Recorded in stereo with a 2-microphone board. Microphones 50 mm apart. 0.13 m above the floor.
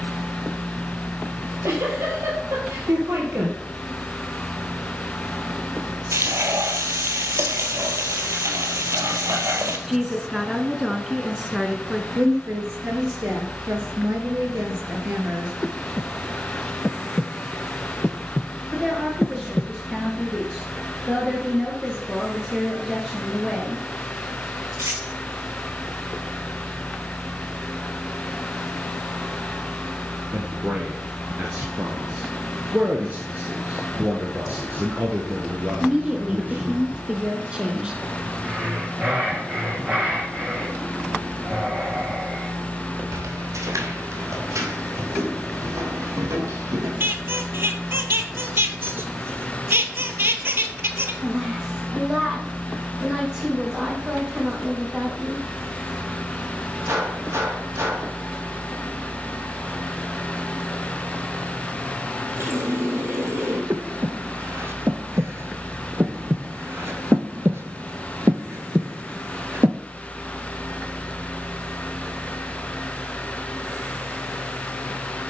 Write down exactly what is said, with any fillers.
You're quite good. Jesus got on the donkey and started for Winfried's hemistaff, thrust mightily against the hammer. But there are positions which cannot be reached, though there be no physical or material objection in the way. And brain, as funds. Where are these systems, water buses, and other building blocks? Immediately, the king's figure changed. Alas, and I too will die, for I cannot live without you.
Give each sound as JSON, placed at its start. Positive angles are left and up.
{"t": 1.4, "sound": "a giggle", "side_deg": -60, "distance_m": 3.5}
{"t": 6.1, "sound": "frying", "side_deg": -70, "distance_m": 1.4}
{"t": 9.9, "sound": "a woman speaking", "side_deg": -10, "distance_m": 1.4}
{"t": 12.2, "sound": "a woman speaking", "side_deg": -55, "distance_m": 2.5}
{"t": 15.6, "sound": "breathing", "side_deg": 20, "distance_m": 0.6}
{"t": 18.7, "sound": "a woman speaking", "side_deg": -5, "distance_m": 2.5}
{"t": 24.8, "sound": "a dropped coin", "side_deg": -85, "distance_m": 3.5}
{"t": 30.3, "sound": "a man speaking", "side_deg": -40, "distance_m": 1.6}
{"t": 35.8, "sound": "a woman speaking", "side_deg": -20, "distance_m": 1.7}
{"t": 38.4, "sound": "breathing", "side_deg": -20, "distance_m": 5.0}
{"t": 43.1, "sound": "footsteps", "side_deg": -80, "distance_m": 2.0}
{"t": 47.0, "sound": "a squeak", "side_deg": -50, "distance_m": 1.2}
{"t": 51.2, "sound": "a woman speaking", "side_deg": -15, "distance_m": 5.5}
{"t": 56.9, "sound": "a gunshot", "side_deg": -65, "distance_m": 5.5}
{"t": 62.4, "sound": "a running tap", "side_deg": -65, "distance_m": 2.5}
{"t": 63.7, "sound": "breathing", "side_deg": -55, "distance_m": 0.8}